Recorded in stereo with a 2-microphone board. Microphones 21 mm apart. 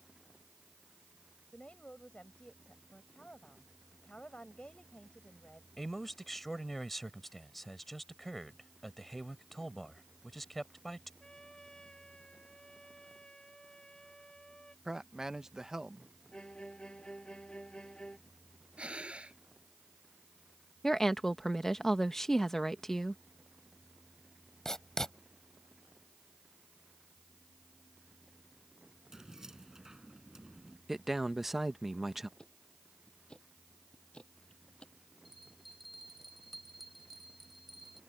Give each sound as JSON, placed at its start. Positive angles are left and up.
{"t": 1.5, "sound": "a woman speaking", "side_deg": 80}
{"t": 5.8, "sound": "a man speaking", "side_deg": 10}
{"t": 11.2, "sound": "a trumpet", "side_deg": 40}
{"t": 14.8, "sound": "a man speaking", "side_deg": -30}
{"t": 16.3, "sound": "a violin", "side_deg": 50}
{"t": 18.8, "sound": "breathing", "side_deg": -85}
{"t": 20.8, "sound": "a woman speaking", "side_deg": 20}
{"t": 24.6, "sound": "writing", "side_deg": 30}
{"t": 29.1, "sound": "keys jangling", "side_deg": -30}
{"t": 30.9, "sound": "a man speaking", "side_deg": -10}
{"t": 32.4, "sound": "ticking", "side_deg": 50}
{"t": 35.2, "sound": "a bell", "side_deg": 0}